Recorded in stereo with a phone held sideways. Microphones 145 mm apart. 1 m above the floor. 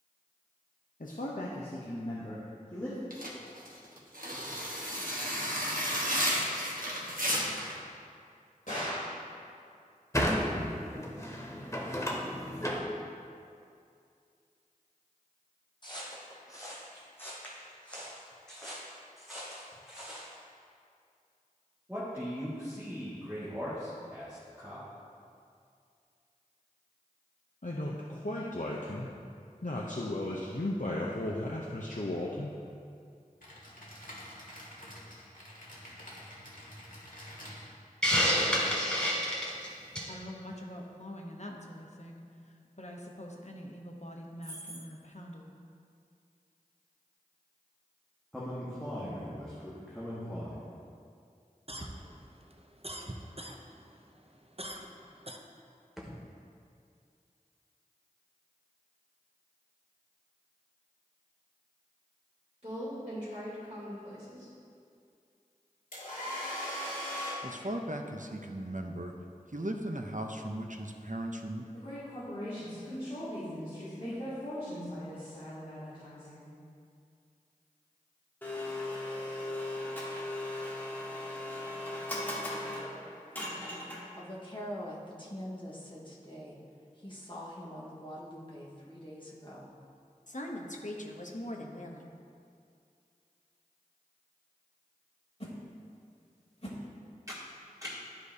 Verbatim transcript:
As far back as he can remember, he lived... "What do you see, Gray Horse?" asked the cock. "I don't quite like him. Not so well as you by a whole half, Mister Walton." I don't know much about plowing and that sort of thing, but I suppose any able-bodied man can earn a pounding. "Come and climb," he whispered. "Come and climb." Dull and trite commonplaces. As far back as he can remember, he lived in a house from which his parents removed. The great corporations who control these industries make their fortunes by this style of advertising. A vaquero at the tienda said today he saw him on the Guadalupe three days ago. Simon Screecher was more than willing.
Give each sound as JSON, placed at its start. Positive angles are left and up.
{"t": 1.0, "sound": "a man speaking", "side_deg": 70, "distance_m": 0.6}
{"t": 3.1, "sound": "tearing paper", "side_deg": -75, "distance_m": 1.2}
{"t": 8.7, "sound": "a gunshot", "side_deg": 70, "distance_m": 2.5}
{"t": 10.1, "sound": "a sliding door", "side_deg": 20, "distance_m": 0.8}
{"t": 15.8, "sound": "footsteps", "side_deg": 30, "distance_m": 1.6}
{"t": 21.9, "sound": "a man speaking", "side_deg": -15, "distance_m": 1.8}
{"t": 27.6, "sound": "a man speaking", "side_deg": 60, "distance_m": 0.5}
{"t": 33.4, "sound": "typing on a keyboard", "side_deg": 70, "distance_m": 1.4}
{"t": 38.0, "sound": "a hiss", "side_deg": 5, "distance_m": 1.5}
{"t": 40.1, "sound": "a woman speaking", "side_deg": 55, "distance_m": 0.8}
{"t": 44.4, "sound": "keys jangling", "side_deg": -25, "distance_m": 1.8}
{"t": 48.3, "sound": "a man speaking", "side_deg": 5, "distance_m": 1.2}
{"t": 51.7, "sound": "a cough", "side_deg": -45, "distance_m": 0.5}
{"t": 56.0, "sound": "a thud", "side_deg": 0, "distance_m": 0.9}
{"t": 62.6, "sound": "a woman speaking", "side_deg": -50, "distance_m": 2.5}
{"t": 65.9, "sound": "a hair dryer", "side_deg": 80, "distance_m": 2.5}
{"t": 67.4, "sound": "a man speaking", "side_deg": -65, "distance_m": 0.5}
{"t": 71.7, "sound": "a woman speaking", "side_deg": 40, "distance_m": 2.0}
{"t": 78.4, "sound": "a blender", "side_deg": 10, "distance_m": 1.1}
{"t": 84.2, "sound": "a woman speaking", "side_deg": 35, "distance_m": 1.2}
{"t": 90.3, "sound": "a woman speaking", "side_deg": 60, "distance_m": 0.8}
{"t": 95.4, "sound": "a whoosh", "side_deg": 45, "distance_m": 1.1}
{"t": 97.3, "sound": "a camera shutter", "side_deg": -20, "distance_m": 1.6}